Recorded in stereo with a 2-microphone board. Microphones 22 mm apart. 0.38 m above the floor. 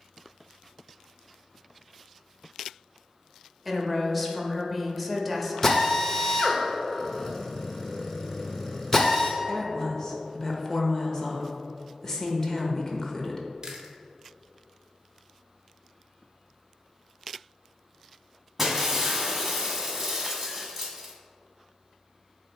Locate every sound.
3.6 s a woman speaking: centre (ahead or behind), 1.0 m
5.6 s a drill: 20° left (ahead or behind), 1.1 m
9.4 s a woman speaking: 25° left (ahead or behind), 0.9 m
13.6 s chewing: 30° right (ahead or behind), 0.9 m
18.6 s breaking glass: 15° right (ahead or behind), 1.2 m